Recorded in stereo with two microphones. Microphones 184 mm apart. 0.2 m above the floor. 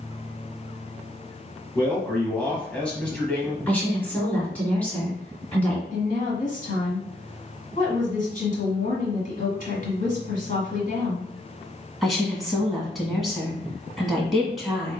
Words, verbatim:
Well, are you off? Asked Mister Damon. I should have someone left to nurse her, and I... And now this time, what was this gentle warning that the oak tried to whisper softly down? I should have someone left to nurse her, and I did try.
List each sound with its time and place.
1.8 s a man speaking: 5° left (ahead or behind), 1.0 m
3.7 s a woman speaking: 10° left (ahead or behind), 1.9 m
5.9 s a woman speaking: 45° left (ahead or behind), 1.5 m
12.0 s a woman speaking: centre (ahead or behind), 1.5 m